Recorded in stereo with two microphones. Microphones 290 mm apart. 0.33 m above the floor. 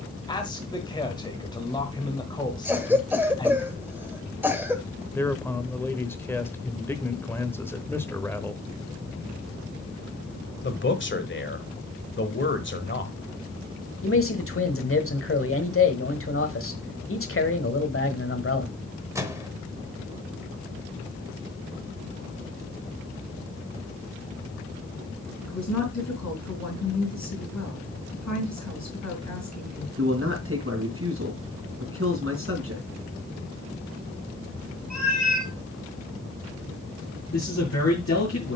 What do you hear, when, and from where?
0.3 s a man speaking: 15° left (ahead or behind), 1.2 m
2.6 s a cough: 5° right (ahead or behind), 1.5 m
5.1 s a man speaking: 10° left (ahead or behind), 0.8 m
10.6 s a man speaking: 40° left (ahead or behind), 1.3 m
14.0 s a man speaking: 50° left (ahead or behind), 1.5 m
19.1 s a microwave: 10° right (ahead or behind), 1.1 m
25.4 s a woman speaking: 70° left (ahead or behind), 4 m
30.0 s a man speaking: 50° right (ahead or behind), 3 m
34.9 s a cat meowing: 75° right (ahead or behind), 2.5 m
37.3 s a man speaking: 50° left (ahead or behind), 3 m